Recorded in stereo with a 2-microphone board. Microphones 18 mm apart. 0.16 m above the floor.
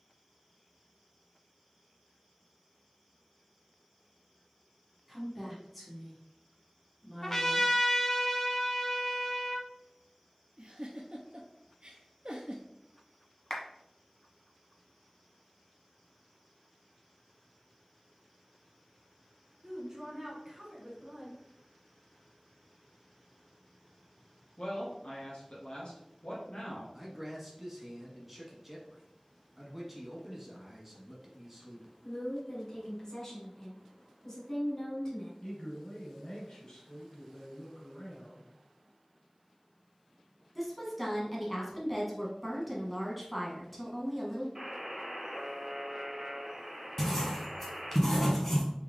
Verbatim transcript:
Come back to me, my love. Drawn out, covered with blood. Well, I asked at last, what now? I grasped his hand and shook it gently, on which he opened his eyes and looked at me sleeping. The mood that had taken possession of him was a thing known to men. Eagerly and anxiously did they look around. This was done, and the aspen beds were burnt in a large fire, till only a little...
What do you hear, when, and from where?
5.1 s a woman speaking: 5° right (ahead or behind), 1.7 m
7.2 s a trumpet: 15° left (ahead or behind), 0.5 m
10.6 s a giggle: 65° right (ahead or behind), 0.7 m
13.5 s a clap: 20° left (ahead or behind), 0.8 m
19.6 s a woman speaking: 40° right (ahead or behind), 1.5 m
24.6 s a man speaking: 55° left (ahead or behind), 1.8 m
26.9 s a man speaking: 15° right (ahead or behind), 1.1 m
32.0 s a woman speaking: 25° left (ahead or behind), 1.7 m
35.4 s a man speaking: 40° left (ahead or behind), 1.9 m
40.5 s a woman speaking: centre (ahead or behind), 1.1 m
44.5 s a buzzer: 30° right (ahead or behind), 1.6 m
47.0 s writing: 15° left (ahead or behind), 1.2 m